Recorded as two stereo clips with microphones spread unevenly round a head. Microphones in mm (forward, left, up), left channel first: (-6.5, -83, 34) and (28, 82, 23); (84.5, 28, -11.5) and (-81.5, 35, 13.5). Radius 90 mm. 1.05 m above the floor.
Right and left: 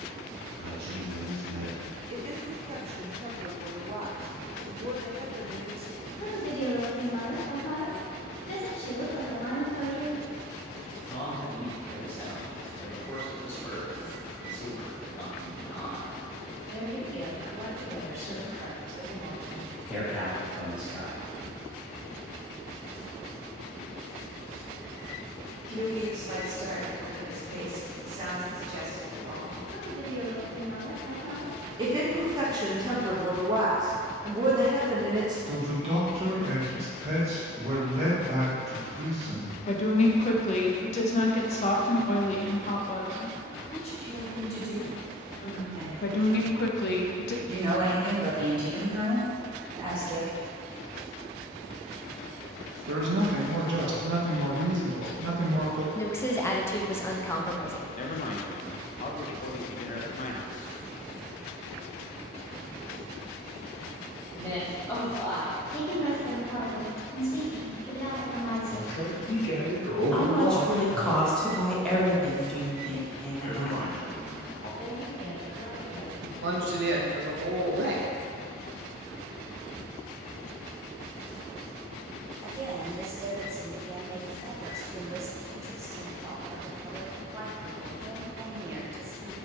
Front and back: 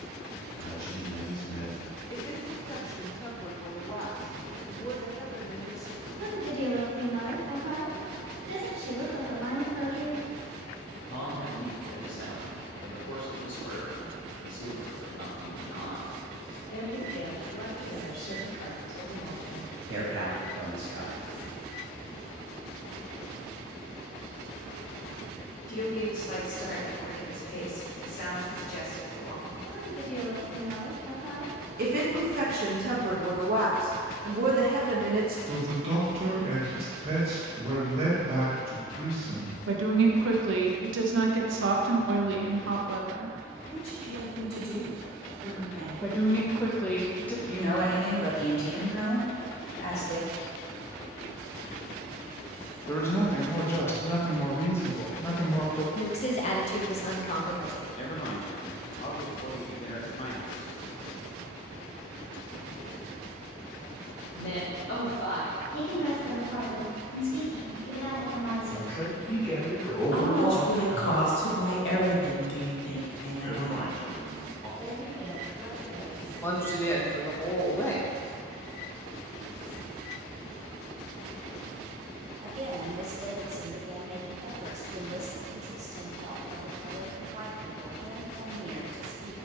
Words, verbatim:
Few weeks might start at a nervous pace if the sounds and suggestions are wrong. If imperfection tempered or the wax, bore the heaven in its So the doctor and his pets were led back to prison. By doing it quickly, it does not get soft and oily in hot weather. What did you like him to do? Okay. By doing it quickly, it do you know anything about the Antietam permit? Ask Dick. There is nothing more just, nothing more reasonable, nothing more... Nukes' attitude was uncompromising. Never mind. I'll report you get at the finance. Myth oh five. Taking less than a partner and speaking without analyzing. We get it. How much would it cost to buy everything, do you think? Never mind. Let's do it for the whole day. Again, Miss Davidson began making efforts to enlist the physics team help of the poetic blackboard, then came near to speak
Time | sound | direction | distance
0.6 | a man speaking | 60° left | 1.2 m
2.1 | a woman speaking | 50° left | 0.7 m
6.2 | a woman speaking | 160° right | 1.2 m
11.1 | a man speaking | 25° right | 1.8 m
16.7 | a woman speaking | 5° left | 1.9 m
19.9 | a man speaking | 160° left | 1.5 m
25.7 | a woman speaking | 30° left | 1.8 m
29.7 | a woman speaking | 85° left | 1.4 m
31.8 | a woman speaking | 145° left | 1.0 m
35.5 | a man speaking | 120° left | 1.2 m
39.7 | a woman speaking | 155° right | 0.6 m
43.7 | a woman speaking | 50° right | 1.6 m
46.0 | a woman speaking | 80° right | 0.6 m
47.5 | a woman speaking | 15° left | 1.9 m
52.9 | a man speaking | 70° left | 0.9 m
56.0 | a woman speaking | 25° right | 0.5 m
58.0 | a man speaking | 55° right | 0.6 m
64.3 | a woman speaking | 25° right | 1.8 m
65.7 | a woman speaking | 30° right | 2.0 m
68.7 | a man speaking | 80° right | 1.1 m
70.1 | a woman speaking | 15° right | 0.9 m
73.4 | a man speaking | 60° right | 1.3 m
74.8 | a woman speaking | 75° right | 0.7 m
76.2 | a man speaking | 70° left | 0.8 m
82.4 | a woman speaking | 140° left | 0.9 m